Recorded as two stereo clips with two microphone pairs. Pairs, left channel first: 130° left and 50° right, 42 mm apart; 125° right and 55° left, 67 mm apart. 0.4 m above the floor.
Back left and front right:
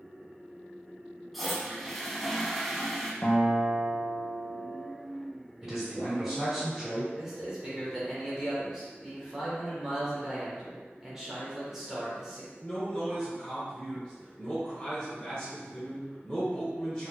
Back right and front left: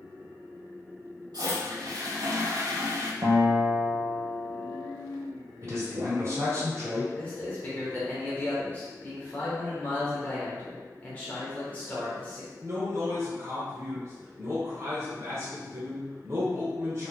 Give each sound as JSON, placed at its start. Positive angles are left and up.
{"t": 1.3, "sound": "a toilet flushing", "azimuth_deg": 40, "distance_m": 0.7}
{"t": 3.2, "sound": "a guitar", "azimuth_deg": 90, "distance_m": 0.8}
{"t": 5.6, "sound": "a man speaking", "azimuth_deg": 30, "distance_m": 1.9}
{"t": 7.2, "sound": "a man speaking", "azimuth_deg": -115, "distance_m": 0.9}
{"t": 12.6, "sound": "a man speaking", "azimuth_deg": 60, "distance_m": 1.0}